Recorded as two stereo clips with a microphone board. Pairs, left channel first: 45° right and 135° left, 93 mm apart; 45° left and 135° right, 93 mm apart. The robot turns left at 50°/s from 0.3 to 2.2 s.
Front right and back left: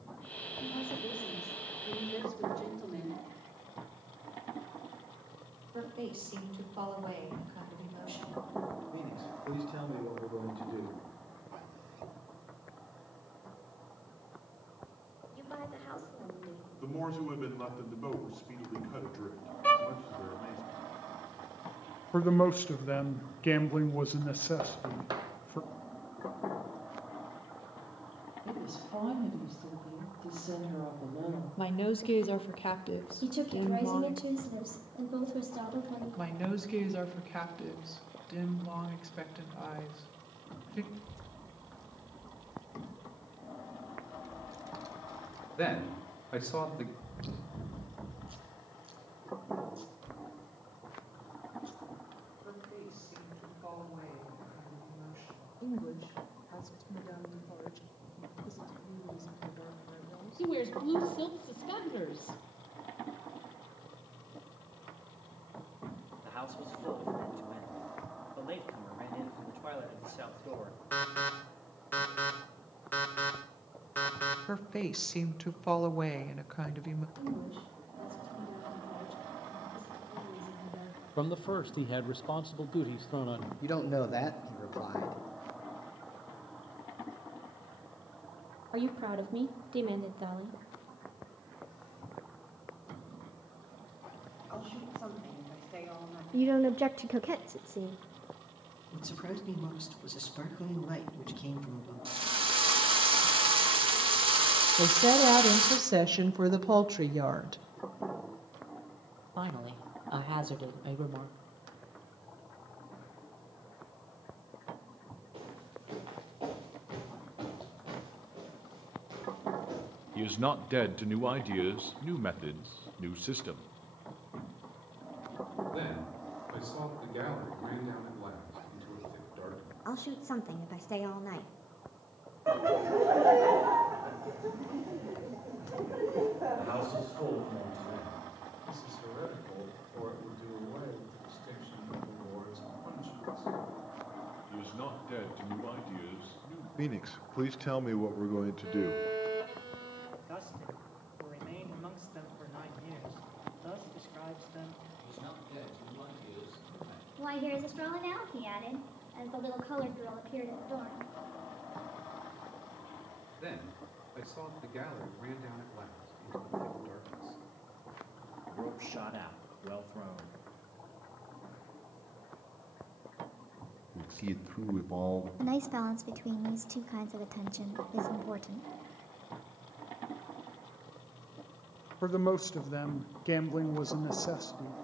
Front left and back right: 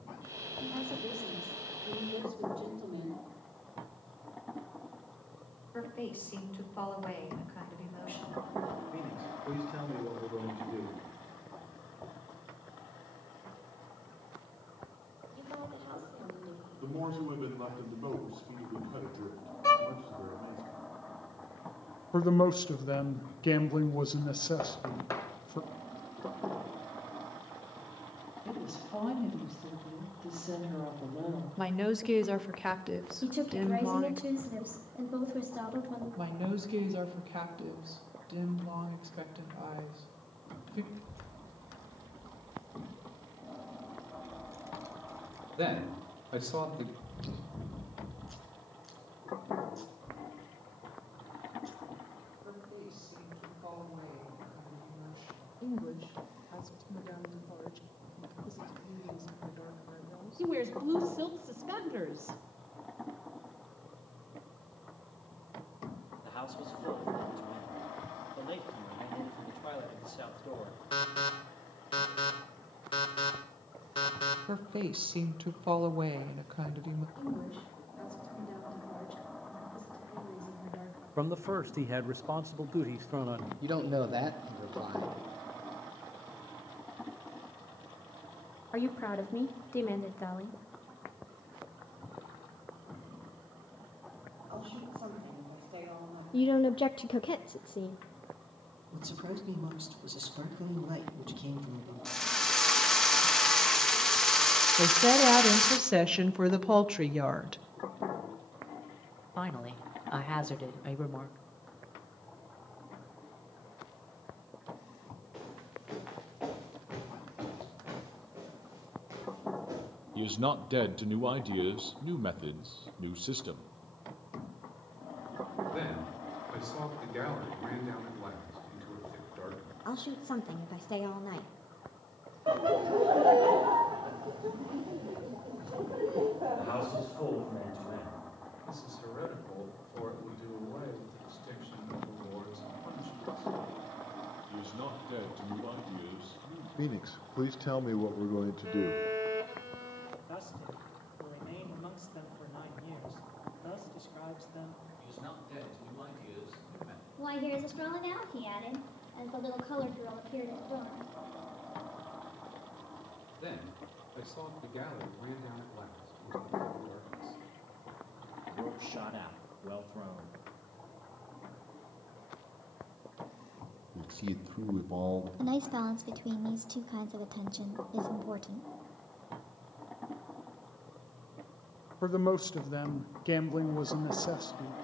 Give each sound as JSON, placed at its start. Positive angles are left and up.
{"t": 0.6, "sound": "a woman speaking", "azimuth_deg": -55, "distance_m": 5.0}
{"t": 5.7, "sound": "a woman speaking", "azimuth_deg": 115, "distance_m": 5.0}
{"t": 8.9, "sound": "a man speaking", "azimuth_deg": 150, "distance_m": 4.5}
{"t": 15.3, "sound": "a woman speaking", "azimuth_deg": -135, "distance_m": 5.0}
{"t": 16.8, "sound": "a man speaking", "azimuth_deg": -135, "distance_m": 5.0}
{"t": 19.6, "sound": "a violin", "azimuth_deg": 15, "distance_m": 1.2}
{"t": 22.1, "sound": "a man speaking", "azimuth_deg": 20, "distance_m": 1.0}
{"t": 24.6, "sound": "knocking", "azimuth_deg": 100, "distance_m": 1.2}
{"t": 28.4, "sound": "a woman speaking", "azimuth_deg": 140, "distance_m": 3.0}
{"t": 31.6, "sound": "a woman speaking", "azimuth_deg": -50, "distance_m": 1.1}
{"t": 33.2, "sound": "a woman speaking", "azimuth_deg": 155, "distance_m": 3.0}
{"t": 36.2, "sound": "a woman speaking", "azimuth_deg": -140, "distance_m": 2.0}
{"t": 40.9, "sound": "a child speaking", "azimuth_deg": 175, "distance_m": 1.4}
{"t": 45.6, "sound": "a man speaking", "azimuth_deg": -120, "distance_m": 2.5}
{"t": 47.0, "sound": "chewing", "azimuth_deg": 135, "distance_m": 5.0}
{"t": 52.4, "sound": "a woman speaking", "azimuth_deg": -165, "distance_m": 4.0}
{"t": 55.6, "sound": "a woman speaking", "azimuth_deg": 5, "distance_m": 2.5}
{"t": 60.4, "sound": "a woman speaking", "azimuth_deg": -70, "distance_m": 1.6}
{"t": 66.2, "sound": "a man speaking", "azimuth_deg": 70, "distance_m": 2.5}
{"t": 70.9, "sound": "an alarm", "azimuth_deg": 25, "distance_m": 2.5}
{"t": 74.5, "sound": "a woman speaking", "azimuth_deg": -130, "distance_m": 1.0}
{"t": 77.2, "sound": "a woman speaking", "azimuth_deg": 125, "distance_m": 5.0}
{"t": 81.2, "sound": "a man speaking", "azimuth_deg": -75, "distance_m": 0.6}
{"t": 83.6, "sound": "a man speaking", "azimuth_deg": -95, "distance_m": 1.1}
{"t": 88.7, "sound": "a woman speaking", "azimuth_deg": 110, "distance_m": 1.2}
{"t": 94.5, "sound": "a woman speaking", "azimuth_deg": -145, "distance_m": 7.5}
{"t": 96.3, "sound": "a woman speaking", "azimuth_deg": 70, "distance_m": 0.5}
{"t": 98.9, "sound": "a man speaking", "azimuth_deg": -125, "distance_m": 2.0}
{"t": 102.0, "sound": "a drill", "azimuth_deg": 130, "distance_m": 1.6}
{"t": 104.8, "sound": "a woman speaking", "azimuth_deg": 150, "distance_m": 0.7}
{"t": 109.4, "sound": "a woman speaking", "azimuth_deg": 125, "distance_m": 1.2}
{"t": 115.3, "sound": "footsteps", "azimuth_deg": 135, "distance_m": 9.0}
{"t": 120.2, "sound": "a man speaking", "azimuth_deg": -155, "distance_m": 0.6}
{"t": 125.7, "sound": "a man speaking", "azimuth_deg": 140, "distance_m": 5.5}
{"t": 129.8, "sound": "a woman speaking", "azimuth_deg": 10, "distance_m": 1.6}
{"t": 132.5, "sound": "laughter", "azimuth_deg": -165, "distance_m": 0.8}
{"t": 136.6, "sound": "a man speaking", "azimuth_deg": 90, "distance_m": 5.5}
{"t": 138.7, "sound": "a man speaking", "azimuth_deg": 95, "distance_m": 6.0}
{"t": 144.5, "sound": "a man speaking", "azimuth_deg": -115, "distance_m": 2.0}
{"t": 146.8, "sound": "a man speaking", "azimuth_deg": 40, "distance_m": 0.8}
{"t": 148.7, "sound": "a violin", "azimuth_deg": 175, "distance_m": 1.6}
{"t": 150.2, "sound": "a man speaking", "azimuth_deg": 60, "distance_m": 3.0}
{"t": 155.0, "sound": "a man speaking", "azimuth_deg": 130, "distance_m": 9.5}
{"t": 157.2, "sound": "a woman speaking", "azimuth_deg": 65, "distance_m": 4.0}
{"t": 163.4, "sound": "a man speaking", "azimuth_deg": 65, "distance_m": 3.5}
{"t": 168.5, "sound": "a man speaking", "azimuth_deg": -170, "distance_m": 1.9}
{"t": 173.9, "sound": "a man speaking", "azimuth_deg": -150, "distance_m": 1.1}
{"t": 175.4, "sound": "a woman speaking", "azimuth_deg": -165, "distance_m": 0.7}
{"t": 182.0, "sound": "a man speaking", "azimuth_deg": 5, "distance_m": 0.7}